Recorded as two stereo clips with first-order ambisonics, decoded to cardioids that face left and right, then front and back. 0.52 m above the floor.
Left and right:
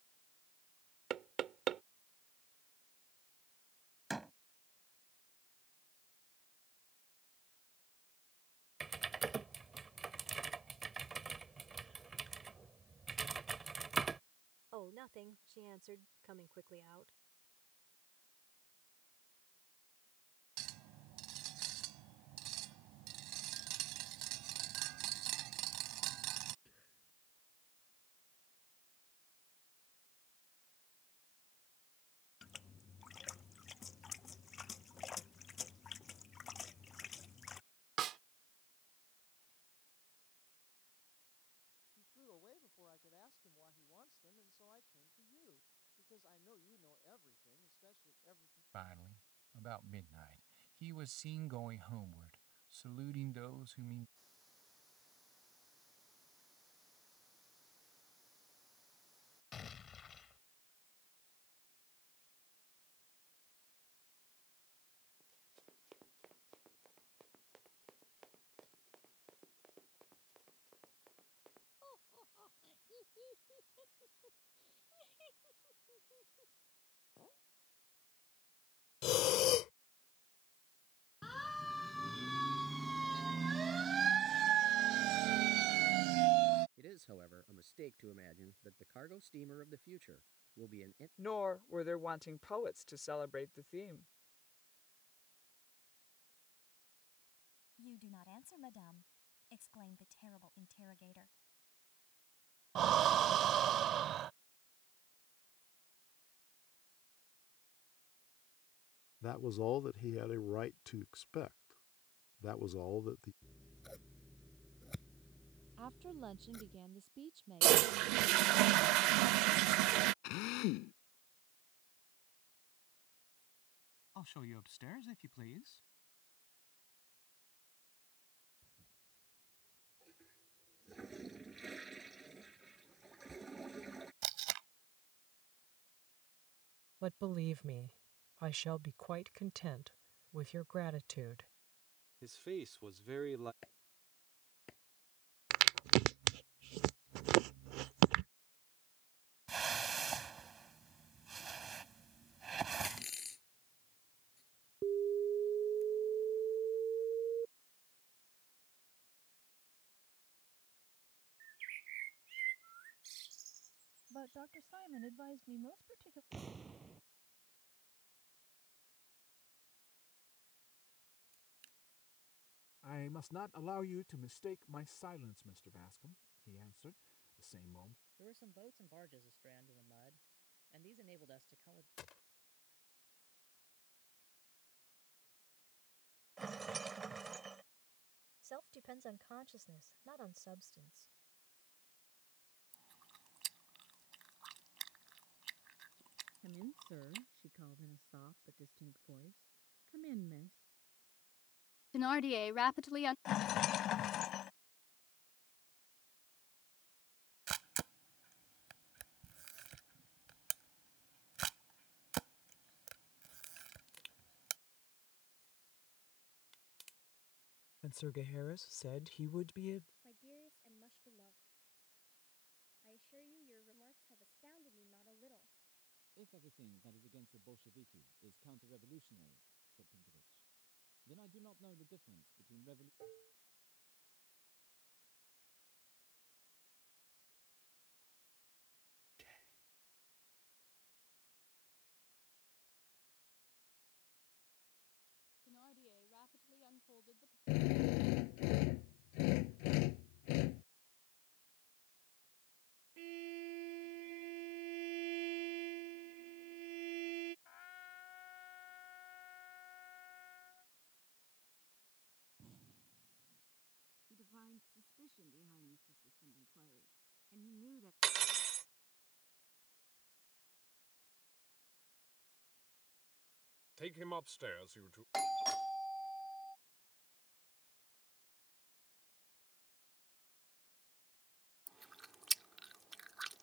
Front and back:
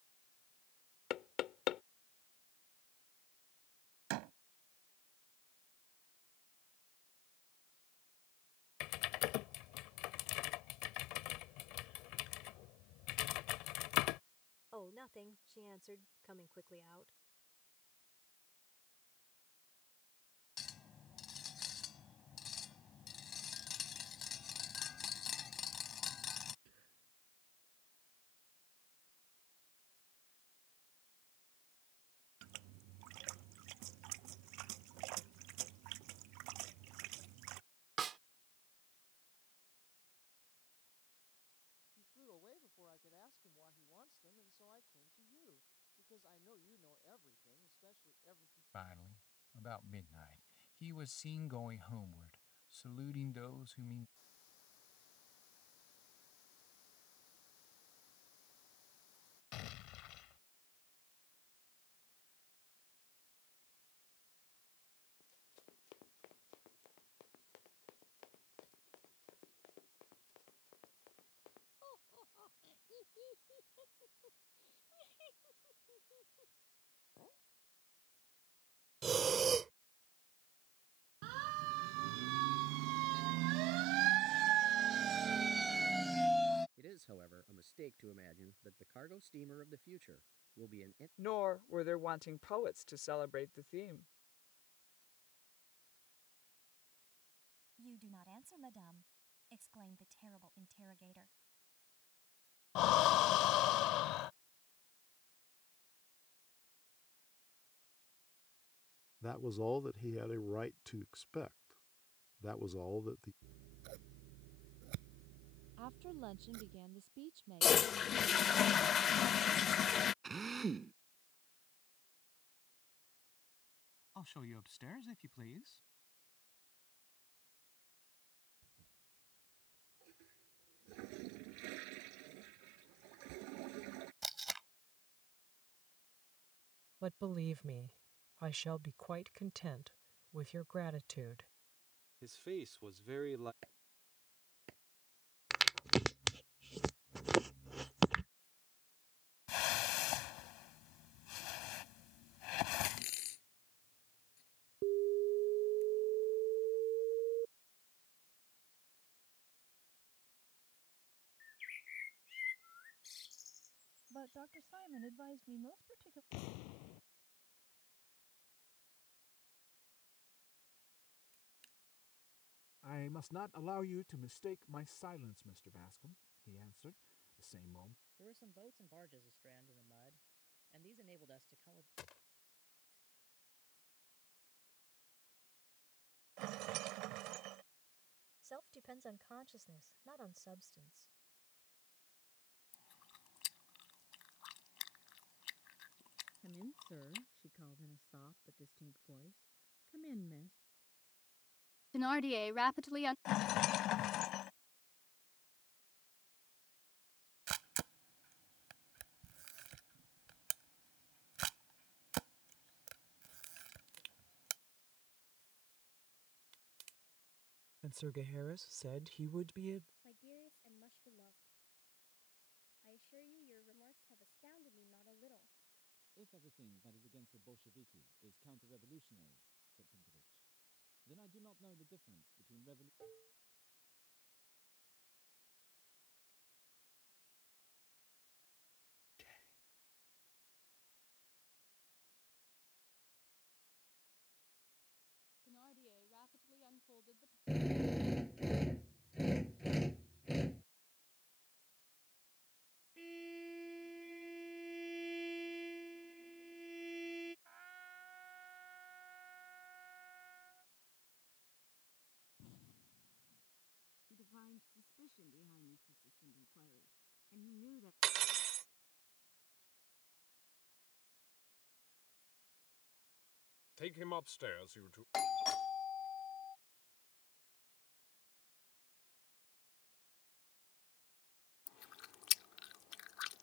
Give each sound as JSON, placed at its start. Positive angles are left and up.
{"t": 1.1, "sound": "knocking", "azimuth_deg": -40}
{"t": 4.1, "sound": "a door slam", "azimuth_deg": -175}
{"t": 8.8, "sound": "typing on a keyboard", "azimuth_deg": -15}
{"t": 14.7, "sound": "a woman speaking", "azimuth_deg": -95}
{"t": 20.6, "sound": "a clink", "azimuth_deg": -65}
{"t": 26.6, "sound": "whispering", "azimuth_deg": 170}
{"t": 32.4, "sound": "a splash", "azimuth_deg": 155}
{"t": 38.0, "sound": "a snare drum", "azimuth_deg": -130}
{"t": 42.0, "sound": "a man speaking", "azimuth_deg": 45}
{"t": 48.7, "sound": "a man speaking", "azimuth_deg": -55}
{"t": 54.2, "sound": "a hiss", "azimuth_deg": 0}
{"t": 59.5, "sound": "an explosion", "azimuth_deg": 30}
{"t": 65.2, "sound": "running footsteps", "azimuth_deg": -20}
{"t": 71.8, "sound": "laughter", "azimuth_deg": 15}
{"t": 77.2, "sound": "a clink", "azimuth_deg": 30}
{"t": 79.0, "sound": "breathing", "azimuth_deg": 120}
{"t": 81.2, "sound": "a siren", "azimuth_deg": 170}
{"t": 86.8, "sound": "a man speaking", "azimuth_deg": -135}
{"t": 91.2, "sound": "a woman speaking", "azimuth_deg": 20}
{"t": 97.8, "sound": "a woman speaking", "azimuth_deg": 110}
{"t": 102.8, "sound": "breathing", "azimuth_deg": -35}
{"t": 109.2, "sound": "a man speaking", "azimuth_deg": 85}
{"t": 113.4, "sound": "scissors", "azimuth_deg": 175}
{"t": 115.8, "sound": "a woman speaking", "azimuth_deg": -150}
{"t": 117.6, "sound": "a toilet flushing", "azimuth_deg": -65}
{"t": 120.2, "sound": "a drill", "azimuth_deg": 110}
{"t": 124.2, "sound": "a man speaking", "azimuth_deg": 70}
{"t": 128.6, "sound": "a toilet flushing", "azimuth_deg": -170}
{"t": 134.2, "sound": "tape being pulled", "azimuth_deg": -100}
{"t": 137.0, "sound": "a woman speaking", "azimuth_deg": -125}
{"t": 142.2, "sound": "a man speaking", "azimuth_deg": -140}
{"t": 143.6, "sound": "chopping", "azimuth_deg": 150}
{"t": 145.5, "sound": "a crack", "azimuth_deg": -100}
{"t": 149.5, "sound": "a whoosh", "azimuth_deg": -20}
{"t": 152.8, "sound": "cutlery clinking", "azimuth_deg": 20}
{"t": 154.8, "sound": "an alarm", "azimuth_deg": -155}
{"t": 161.4, "sound": "a bird", "azimuth_deg": -65}
{"t": 164.1, "sound": "a woman speaking", "azimuth_deg": -130}
{"t": 166.3, "sound": "an explosion", "azimuth_deg": -15}
{"t": 171.3, "sound": "a camera shutter", "azimuth_deg": -115}
{"t": 172.8, "sound": "a man speaking", "azimuth_deg": 45}
{"t": 178.2, "sound": "a man speaking", "azimuth_deg": -120}
{"t": 182.0, "sound": "a gunshot", "azimuth_deg": 45}
{"t": 186.4, "sound": "a rattle", "azimuth_deg": -165}
{"t": 188.4, "sound": "a woman speaking", "azimuth_deg": -115}
{"t": 192.7, "sound": "chewing", "azimuth_deg": -35}
{"t": 196.4, "sound": "a woman speaking", "azimuth_deg": -90}
{"t": 201.9, "sound": "a woman speaking", "azimuth_deg": 80}
{"t": 203.2, "sound": "a rattle", "azimuth_deg": 45}
{"t": 207.5, "sound": "a camera shutter", "azimuth_deg": -145}
{"t": 213.6, "sound": "a pop", "azimuth_deg": -175}
{"t": 217.8, "sound": "a woman speaking", "azimuth_deg": 125}
{"t": 220.0, "sound": "a woman speaking", "azimuth_deg": 10}
{"t": 226.2, "sound": "a man speaking", "azimuth_deg": -110}
{"t": 233.0, "sound": "dishes clattering", "azimuth_deg": -115}
{"t": 239.2, "sound": "whispering", "azimuth_deg": -35}
{"t": 245.4, "sound": "a woman speaking", "azimuth_deg": 55}
{"t": 247.5, "sound": "a drill", "azimuth_deg": 90}
{"t": 253.0, "sound": "a violin", "azimuth_deg": -95}
{"t": 257.4, "sound": "a trumpet", "azimuth_deg": 120}
{"t": 262.4, "sound": "an explosion", "azimuth_deg": -20}
{"t": 264.1, "sound": "a woman speaking", "azimuth_deg": -15}
{"t": 268.0, "sound": "cutlery clinking", "azimuth_deg": -140}
{"t": 273.8, "sound": "a man speaking", "azimuth_deg": -10}
{"t": 275.1, "sound": "a doorbell", "azimuth_deg": 0}
{"t": 281.7, "sound": "chewing", "azimuth_deg": -10}